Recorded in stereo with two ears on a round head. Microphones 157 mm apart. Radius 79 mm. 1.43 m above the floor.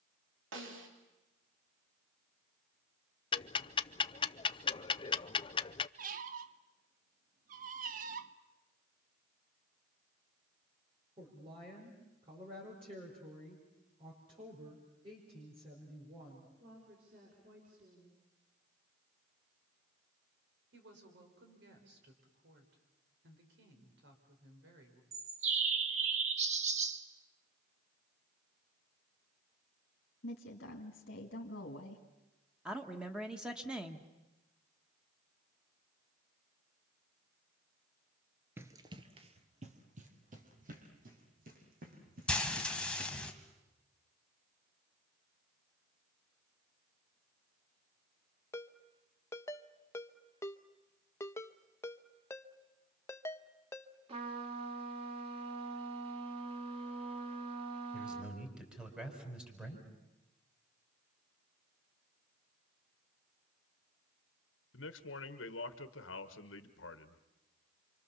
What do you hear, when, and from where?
0.5 s a snare drum: 90° right, 3 m
3.3 s ticking: 30° left (ahead or behind), 0.5 m
6.0 s a squeak: 50° right (ahead or behind), 0.8 m
11.2 s a woman speaking: 35° right (ahead or behind), 5 m
16.6 s a woman speaking: 50° right (ahead or behind), 5 m
20.7 s a woman speaking: 75° right (ahead or behind), 4.5 m
25.1 s a bird: 40° right (ahead or behind), 1.3 m
30.2 s a woman speaking: 70° left (ahead or behind), 2 m
32.6 s a man speaking: 5° right (ahead or behind), 1.2 m
38.6 s running footsteps: 15° right (ahead or behind), 1.4 m; by 43.1 s 55° right (ahead or behind), 7 m
42.3 s frying: 5° left (ahead or behind), 1.9 m
48.5 s a ringtone: 15° left (ahead or behind), 0.7 m
54.1 s a trumpet: 35° right (ahead or behind), 2 m
57.9 s a man speaking: 5° right (ahead or behind), 4.5 m
64.7 s a man speaking: 85° left, 1.4 m